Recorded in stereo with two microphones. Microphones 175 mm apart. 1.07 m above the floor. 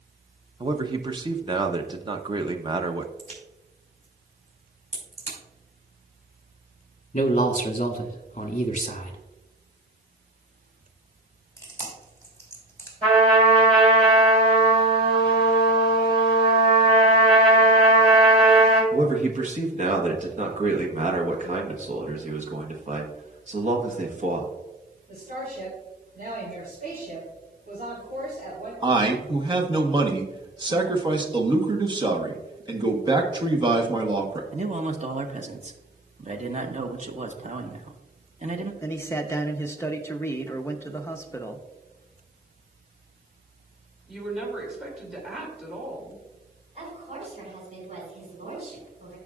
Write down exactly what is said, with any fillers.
However, he perceived now that it did not greatly matter what... No loss resulted on either side. However, he perceived now that it did not greatly matter what kind of soldiers he was going to fight, so long as they fought. The starship, now a mere spaceship, was on course at what... I, who have no money, sacrifice a lucrative salary and go back to revive my Logray. I knew almost all our peasants, but I did not know which it was plowing now. And I didn't... Then he sat down in his study to read or went to the hospital. You were never expected to act at all. Of course your husband was his lordship.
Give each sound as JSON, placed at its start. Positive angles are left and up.
{"t": 0.6, "sound": "a man speaking", "side_deg": -25, "distance_m": 0.7}
{"t": 3.2, "sound": "a crack", "side_deg": -45, "distance_m": 4.0}
{"t": 7.1, "sound": "a man speaking", "side_deg": 40, "distance_m": 1.3}
{"t": 11.6, "sound": "chewing", "side_deg": 15, "distance_m": 3.0}
{"t": 13.0, "sound": "a trumpet", "side_deg": -30, "distance_m": 4.0}
{"t": 18.9, "sound": "a man speaking", "side_deg": -45, "distance_m": 1.2}
{"t": 25.1, "sound": "a woman speaking", "side_deg": -50, "distance_m": 3.0}
{"t": 28.8, "sound": "a man speaking", "side_deg": -25, "distance_m": 1.1}
{"t": 34.5, "sound": "a man speaking", "side_deg": -40, "distance_m": 1.0}
{"t": 38.8, "sound": "a man speaking", "side_deg": 15, "distance_m": 0.7}
{"t": 44.1, "sound": "a woman speaking", "side_deg": 0, "distance_m": 2.5}
{"t": 46.8, "sound": "a woman speaking", "side_deg": -40, "distance_m": 4.5}